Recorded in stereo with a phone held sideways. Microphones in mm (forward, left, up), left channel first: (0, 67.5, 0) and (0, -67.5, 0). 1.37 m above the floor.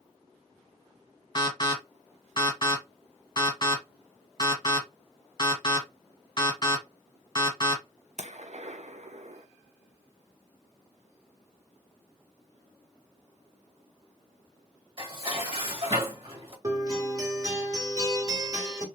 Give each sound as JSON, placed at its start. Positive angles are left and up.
{"t": 1.4, "sound": "an alarm", "side_deg": 35, "distance_m": 2.0}
{"t": 8.2, "sound": "a gunshot", "side_deg": -65, "distance_m": 0.5}
{"t": 15.0, "sound": "dishes clattering", "side_deg": -45, "distance_m": 1.8}
{"t": 16.6, "sound": "a guitar", "side_deg": -30, "distance_m": 1.8}